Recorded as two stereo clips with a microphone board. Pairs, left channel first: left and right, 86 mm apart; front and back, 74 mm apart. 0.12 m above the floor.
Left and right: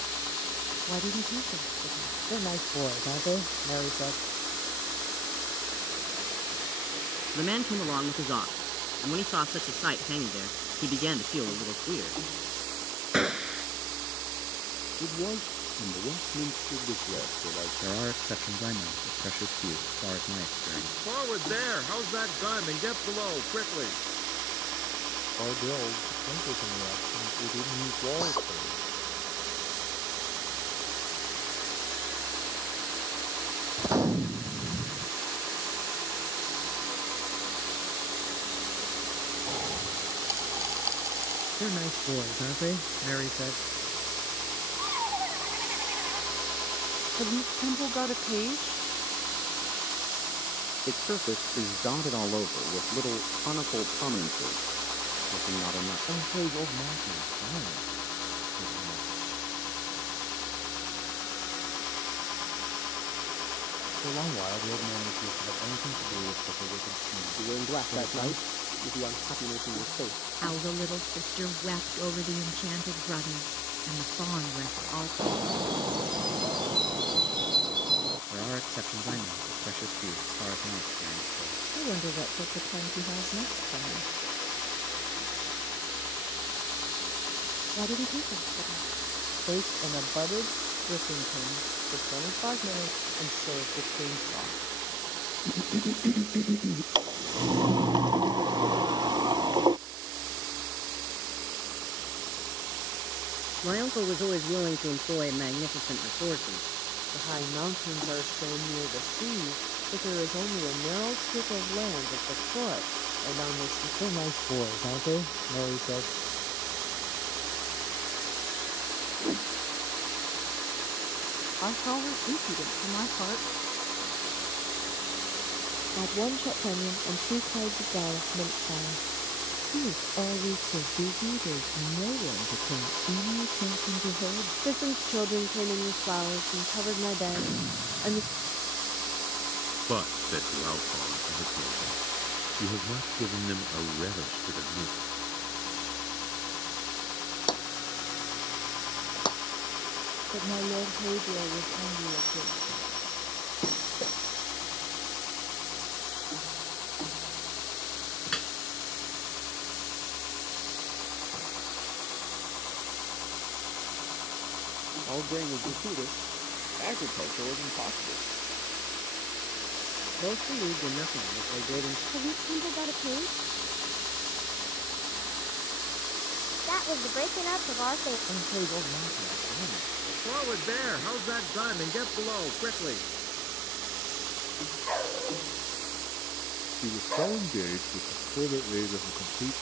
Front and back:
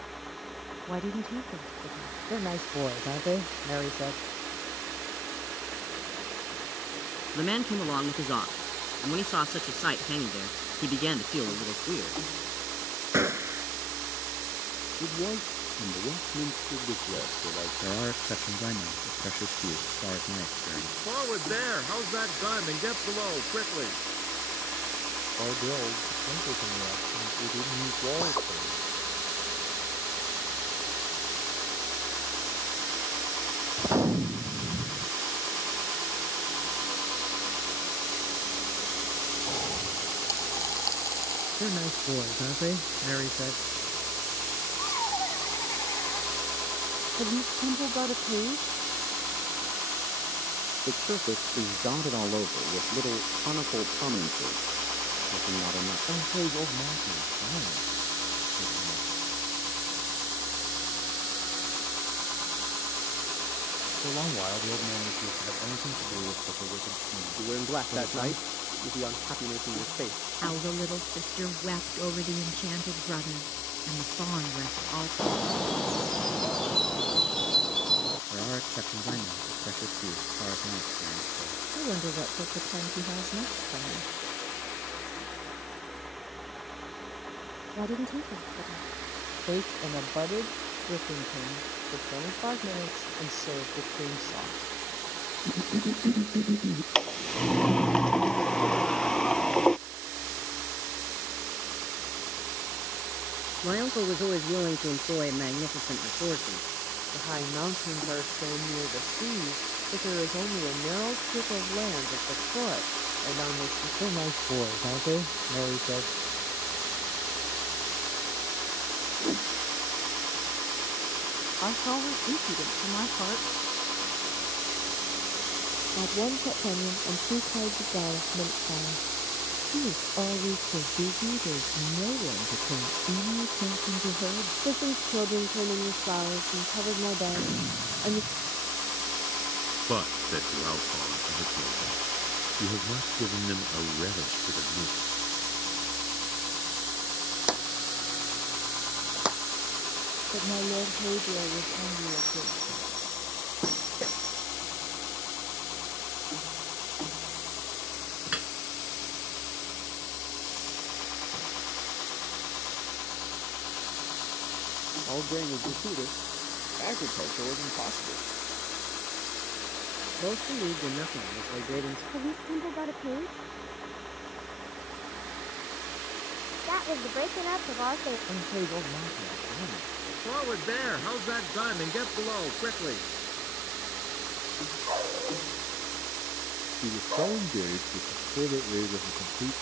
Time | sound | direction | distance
0.9 | a woman speaking | 105° left | ?
2.3 | a man speaking | 120° left | ?
7.3 | a man speaking | 55° right | ?
13.1 | a gunshot | 165° right | ?
15.0 | a man speaking | 45° left | ?
17.8 | a man speaking | 40° right | ?
21.1 | a woman speaking | 145° right | ?
25.4 | a man speaking | 145° left | ?
28.2 | a drill | 45° left | ?
33.8 | a gunshot | 135° right | ?
39.5 | a pop | 40° right | ?
41.6 | a man speaking | 160° left | ?
44.8 | laughter | 30° right | ?
47.2 | a woman speaking | 170° left | ?
50.9 | a man speaking | 175° left | ?
56.1 | a man speaking | 60° left | ?
64.0 | a man speaking | 60° left | ?
67.4 | a man speaking | 85° left | ?
70.4 | a woman speaking | 30° left | ?
75.2 | a bird | 85° right | ?
78.3 | a man speaking | 5° right | ?
81.8 | a woman speaking | 135° left | ?
87.8 | a woman speaking | 160° left | ?
89.5 | a woman speaking | 145° right | ?
95.5 | a cough | 160° right | ?
97.0 | a sliding door | 80° right | ?
103.6 | a man speaking | 140° right | ?
107.1 | a woman speaking | 125° right | ?
114.0 | a man speaking | 120° left | ?
119.2 | a whoosh | 140° right | ?
121.6 | a woman speaking | 45° left | ?
126.0 | a woman speaking | 20° left | ?
129.7 | a woman speaking | 110° left | ?
134.6 | a woman speaking | 165° right | ?
137.2 | a gunshot | 145° right | ?
139.9 | a man speaking | 135° right | ?
147.5 | a drawer | 105° left | ?
150.3 | a woman speaking | 110° right | ?
152.1 | a bell | 80° left | ?
158.3 | dripping | 160° left | ?
165.1 | a man speaking | 30° right | ?
170.2 | a man speaking | 125° left | ?
172.1 | a woman speaking | 130° right | ?
176.7 | a woman speaking | 145° left | ?
178.3 | a man speaking | 135° left | ?
180.2 | a woman speaking | 75° right | ?
184.9 | a dog barking | 175° left | ?
186.8 | a man speaking | 150° left | ?